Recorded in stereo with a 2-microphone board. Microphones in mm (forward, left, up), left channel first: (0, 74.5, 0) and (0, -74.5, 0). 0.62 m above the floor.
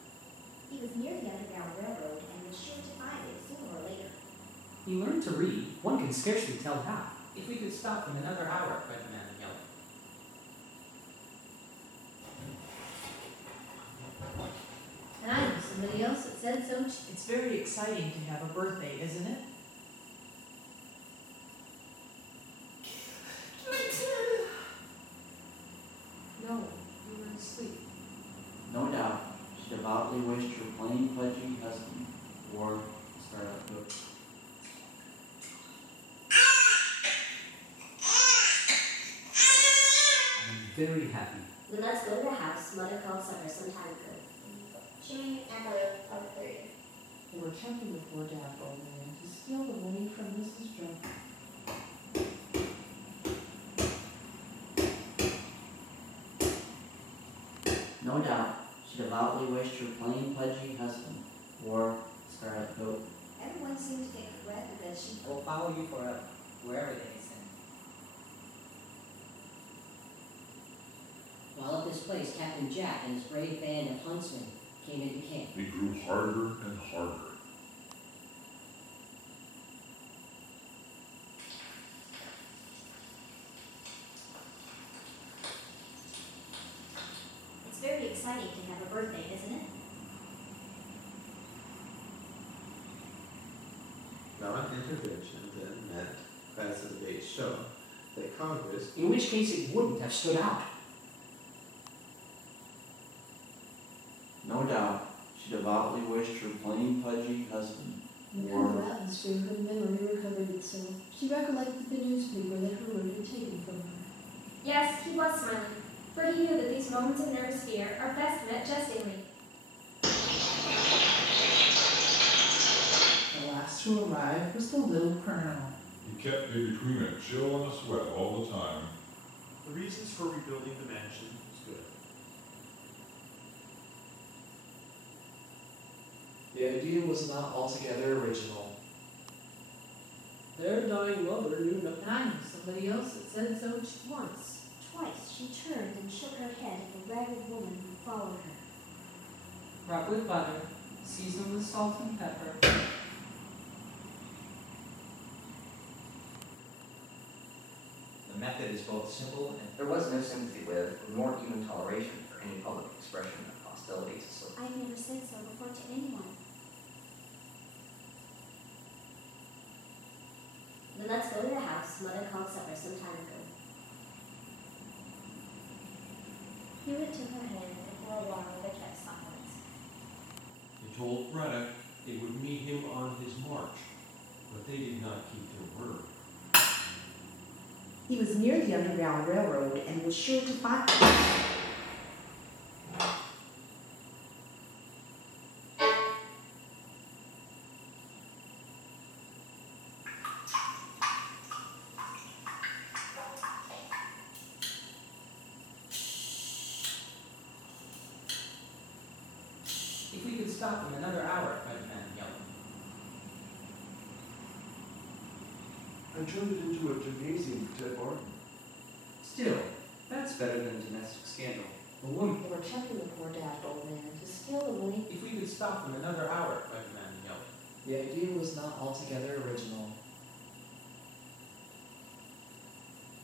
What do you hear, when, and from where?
0.7 s a woman speaking: 45° left (ahead or behind), 1.0 m; by 4.2 s 45° right (ahead or behind), 1.3 m
4.9 s a man speaking: 20° right (ahead or behind), 0.6 m
7.3 s a man speaking: 50° right (ahead or behind), 1.9 m
12.2 s boiling: 50° right (ahead or behind), 1.8 m
15.2 s a woman speaking: 60° right (ahead or behind), 1.7 m
17.1 s a woman speaking: 45° right (ahead or behind), 1.5 m
22.8 s a sneeze: 15° left (ahead or behind), 1.3 m
26.4 s a woman speaking: 15° right (ahead or behind), 1.5 m
28.7 s a man speaking: 35° left (ahead or behind), 0.7 m
33.9 s a splash: 50° right (ahead or behind), 1.8 m
36.3 s a baby crying: 65° left (ahead or behind), 0.8 m
40.4 s a man speaking: 25° right (ahead or behind), 0.7 m
41.7 s a woman speaking: 45° right (ahead or behind), 1.6 m
44.4 s chewing: 35° right (ahead or behind), 0.8 m
47.3 s a woman speaking: 35° right (ahead or behind), 0.7 m
51.0 s knocking: 75° left (ahead or behind), 0.8 m
58.0 s a man speaking: 45° right (ahead or behind), 1.8 m
63.4 s a woman speaking: 25° left (ahead or behind), 0.8 m
65.2 s a man speaking: 30° left (ahead or behind), 0.7 m
71.5 s a man speaking: 45° left (ahead or behind), 0.7 m
75.5 s a man speaking: 10° left (ahead or behind), 0.6 m
81.4 s frying: 60° left (ahead or behind), 1.2 m
87.6 s a woman speaking: 30° right (ahead or behind), 0.9 m
94.4 s a man speaking: 25° right (ahead or behind), 1.2 m
99.0 s a man speaking: 35° right (ahead or behind), 0.7 m
104.4 s a man speaking: 30° left (ahead or behind), 1.1 m
108.3 s a woman speaking: 15° left (ahead or behind), 0.7 m
114.6 s a woman speaking: 30° left (ahead or behind), 0.8 m
120.0 s frying: 40° right (ahead or behind), 1.6 m
123.3 s a woman speaking: 30° right (ahead or behind), 0.8 m
126.0 s a man speaking: 50° right (ahead or behind), 1.5 m
129.7 s a man speaking: 10° left (ahead or behind), 1.0 m
136.5 s a man speaking: 50° right (ahead or behind), 1.8 m
140.6 s a woman speaking: 35° right (ahead or behind), 0.6 m
142.0 s a woman speaking: 25° right (ahead or behind), 1.2 m
144.0 s a woman speaking: 30° right (ahead or behind), 1.7 m
149.9 s a woman speaking: 5° right (ahead or behind), 1.7 m
152.6 s a thud: 60° right (ahead or behind), 0.6 m
158.3 s a man speaking: 20° right (ahead or behind), 1.0 m
159.8 s a man speaking: 10° right (ahead or behind), 1.3 m
164.6 s a woman speaking: 20° left (ahead or behind), 0.6 m
170.9 s a woman speaking: 25° left (ahead or behind), 0.7 m
176.9 s a woman speaking: centre (ahead or behind), 0.7 m
180.8 s a man speaking: 45° right (ahead or behind), 1.8 m
186.5 s breaking glass: 10° right (ahead or behind), 0.8 m
188.1 s a woman speaking: 15° left (ahead or behind), 0.6 m
190.9 s a door slam: 50° right (ahead or behind), 0.8 m
195.8 s a violin: 5° right (ahead or behind), 1.0 m
200.1 s a running tap: 10° right (ahead or behind), 0.9 m
204.3 s a camera shutter: 5° right (ahead or behind), 1.0 m
210.1 s a man speaking: 25° right (ahead or behind), 0.9 m
216.1 s a man speaking: 5° right (ahead or behind), 1.3 m
219.2 s a man speaking: 10° right (ahead or behind), 1.7 m
222.4 s a woman speaking: 10° right (ahead or behind), 1.5 m
225.1 s a man speaking: 25° left (ahead or behind), 0.8 m
227.8 s a man speaking: 30° right (ahead or behind), 0.6 m